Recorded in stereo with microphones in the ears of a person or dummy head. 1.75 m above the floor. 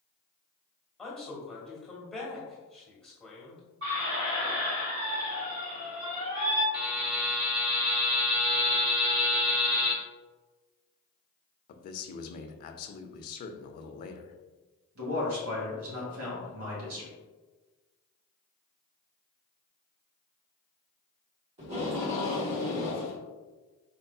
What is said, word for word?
I'm so glad you've come back, she exclaimed. Of this he was made absolutely certain a little later. The water spider is not found in my district.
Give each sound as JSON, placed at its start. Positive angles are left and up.
{"t": 1.0, "sound": "a man speaking", "side_deg": 5, "distance_m": 1.3}
{"t": 3.8, "sound": "a squeak", "side_deg": -60, "distance_m": 1.6}
{"t": 6.7, "sound": "a buzzer", "side_deg": -10, "distance_m": 0.8}
{"t": 11.7, "sound": "a man speaking", "side_deg": 50, "distance_m": 0.5}
{"t": 14.9, "sound": "a man speaking", "side_deg": -80, "distance_m": 1.9}
{"t": 21.6, "sound": "tape being pulled", "side_deg": -30, "distance_m": 1.1}